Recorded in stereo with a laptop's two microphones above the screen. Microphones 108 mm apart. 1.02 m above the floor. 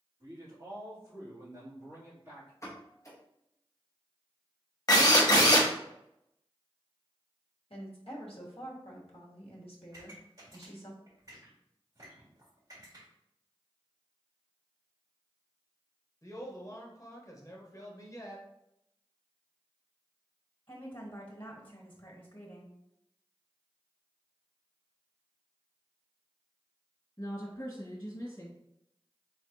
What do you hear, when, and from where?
0.2 s a man speaking: 40° right (ahead or behind), 1.7 m; by 2.5 s 20° right (ahead or behind), 2.5 m
2.6 s a pop: 30° left (ahead or behind), 1.2 m
4.9 s a drill: 40° left (ahead or behind), 0.9 m
7.7 s a woman speaking: 65° left (ahead or behind), 1.2 m
9.9 s a pop: 35° right (ahead or behind), 1.9 m
16.2 s a woman speaking: 30° left (ahead or behind), 0.9 m
20.7 s a woman speaking: 50° left (ahead or behind), 1.2 m
27.2 s a woman speaking: 40° left (ahead or behind), 1.4 m